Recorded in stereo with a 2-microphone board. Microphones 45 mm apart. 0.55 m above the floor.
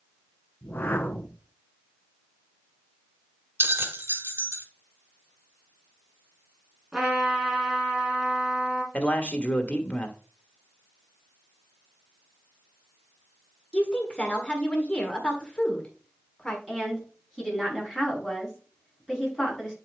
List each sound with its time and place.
0.6 s a whoosh: 55° left (ahead or behind), 0.8 m
3.6 s a bell: 65° right (ahead or behind), 1.4 m
6.9 s a trumpet: 10° right (ahead or behind), 2.5 m
8.9 s a man speaking: 30° left (ahead or behind), 1.4 m
13.7 s a woman speaking: 25° left (ahead or behind), 1.6 m
16.7 s a woman speaking: 5° left (ahead or behind), 5.5 m